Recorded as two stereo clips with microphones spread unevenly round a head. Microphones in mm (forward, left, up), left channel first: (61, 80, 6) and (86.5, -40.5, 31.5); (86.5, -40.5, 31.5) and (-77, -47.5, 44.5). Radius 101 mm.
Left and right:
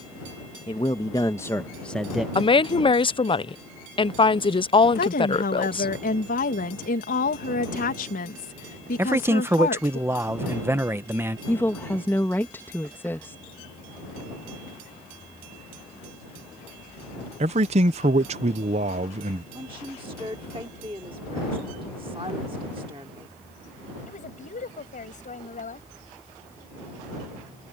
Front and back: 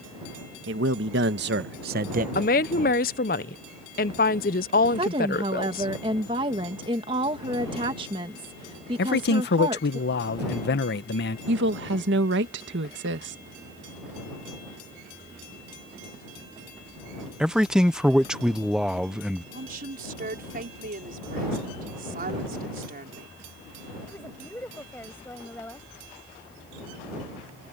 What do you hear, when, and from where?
0.7 s a man speaking: 175° left; by 2.2 s 155° right
2.4 s a woman speaking: 50° left
5.0 s a woman speaking: 115° left
9.0 s a man speaking: 15° right
11.5 s a woman speaking: 175° right
17.4 s a man speaking: 95° right
19.5 s a woman speaking: 145° right
24.1 s a woman speaking: 85° left